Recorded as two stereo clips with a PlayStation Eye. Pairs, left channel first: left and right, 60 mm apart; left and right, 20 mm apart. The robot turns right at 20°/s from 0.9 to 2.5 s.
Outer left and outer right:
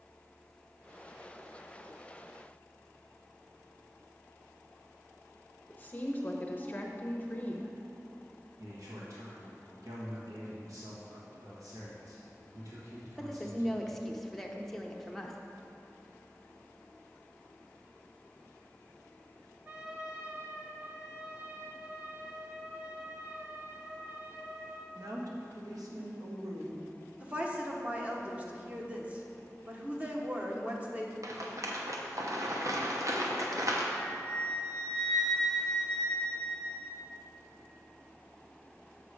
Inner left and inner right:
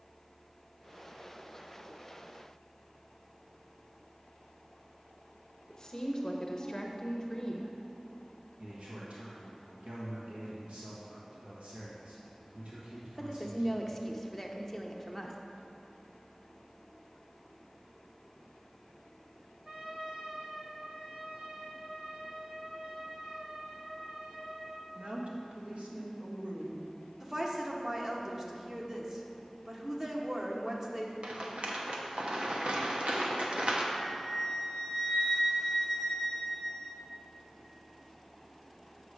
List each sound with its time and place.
5.7 s a woman speaking: 30° left (ahead or behind), 0.8 m
8.6 s a man speaking: 65° right (ahead or behind), 1.8 m
13.2 s a woman speaking: 5° left (ahead or behind), 0.8 m
19.6 s a trumpet: 35° right (ahead or behind), 1.9 m
24.9 s a woman speaking: 80° right, 1.5 m
27.2 s a woman speaking: 25° right (ahead or behind), 1.1 m
31.2 s a rattle: 65° right (ahead or behind), 1.0 m
33.9 s a flute: 10° left (ahead or behind), 0.9 m